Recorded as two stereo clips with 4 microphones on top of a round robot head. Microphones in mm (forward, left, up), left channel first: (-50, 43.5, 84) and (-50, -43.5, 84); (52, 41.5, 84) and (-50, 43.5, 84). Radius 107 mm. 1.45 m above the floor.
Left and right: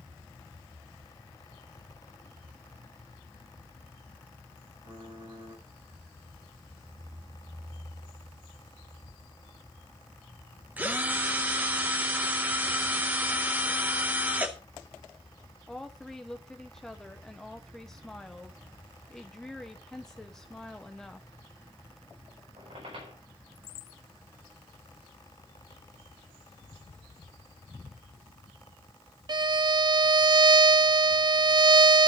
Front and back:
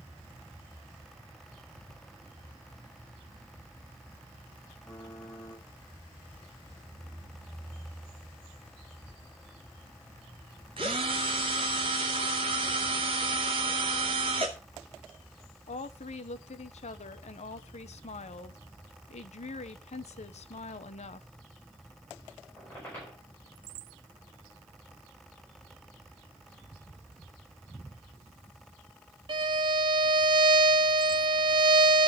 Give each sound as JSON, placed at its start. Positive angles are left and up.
{"t": 4.8, "sound": "typing on a keyboard", "azimuth_deg": -70, "distance_m": 7.0}
{"t": 10.8, "sound": "a drill", "azimuth_deg": -150, "distance_m": 0.6}
{"t": 15.7, "sound": "a woman speaking", "azimuth_deg": 5, "distance_m": 0.9}
{"t": 22.6, "sound": "a squeak", "azimuth_deg": -75, "distance_m": 7.0}
{"t": 29.3, "sound": "a violin", "azimuth_deg": -130, "distance_m": 0.6}